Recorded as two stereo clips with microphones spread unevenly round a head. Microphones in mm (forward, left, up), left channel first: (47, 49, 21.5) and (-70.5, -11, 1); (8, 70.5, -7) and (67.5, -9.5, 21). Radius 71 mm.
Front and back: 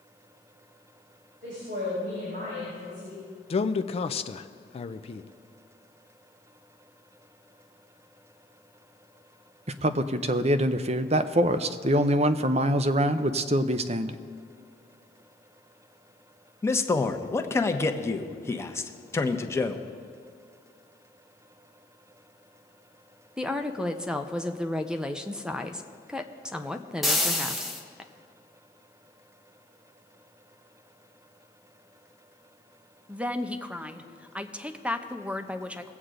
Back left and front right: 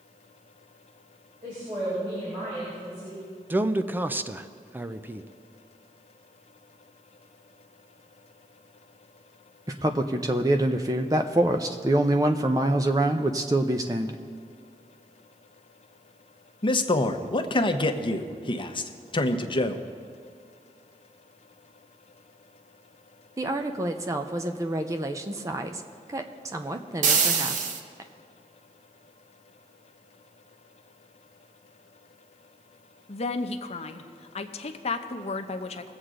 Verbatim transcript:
They spoiled me in my infancy. Dome de Costa, I repeat. If public utility had interfered, that forest, the only one for miles around, would still be standing. Miss Thorne, what can I get you? He asked, turning to Joe. The article itself was of the regulation size, cut somewhat thinner perhaps. Then he cried, I take back the word by which I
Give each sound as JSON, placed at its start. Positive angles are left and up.
{"t": 1.4, "sound": "a woman speaking", "azimuth_deg": -115, "distance_m": 4.5}
{"t": 3.5, "sound": "a man speaking", "azimuth_deg": 30, "distance_m": 0.5}
{"t": 9.7, "sound": "a man speaking", "azimuth_deg": -125, "distance_m": 0.5}
{"t": 16.6, "sound": "a man speaking", "azimuth_deg": 100, "distance_m": 0.9}
{"t": 23.4, "sound": "a woman speaking", "azimuth_deg": -110, "distance_m": 0.6}
{"t": 27.0, "sound": "frying", "azimuth_deg": -70, "distance_m": 0.9}
{"t": 33.1, "sound": "a woman speaking", "azimuth_deg": 130, "distance_m": 0.8}